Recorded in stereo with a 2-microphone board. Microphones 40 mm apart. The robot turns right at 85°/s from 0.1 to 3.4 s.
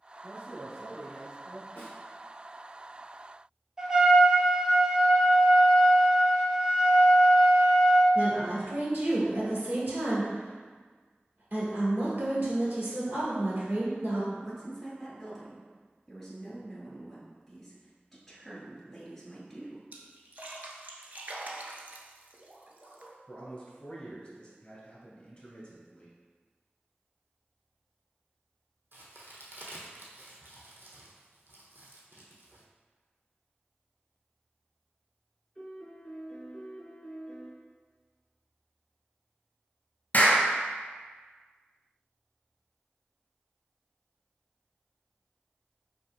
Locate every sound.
0.2 s a man speaking: 80° right, 1.2 m; by 1.7 s 40° left, 1.2 m
1.8 s a snare drum: 55° left (ahead or behind), 1.7 m; by 1.9 s 60° left (ahead or behind), 1.7 m
3.8 s a trumpet: 20° right (ahead or behind), 0.6 m
8.2 s a woman speaking: 55° right (ahead or behind), 1.8 m
14.3 s a woman speaking: centre (ahead or behind), 1.8 m
19.9 s a splash: 45° right (ahead or behind), 0.6 m
23.3 s a man speaking: 20° left (ahead or behind), 1.5 m
28.9 s a crack: 65° right (ahead or behind), 1.0 m
35.5 s a piano: 10° left (ahead or behind), 2.0 m
40.1 s a clap: 45° left (ahead or behind), 1.1 m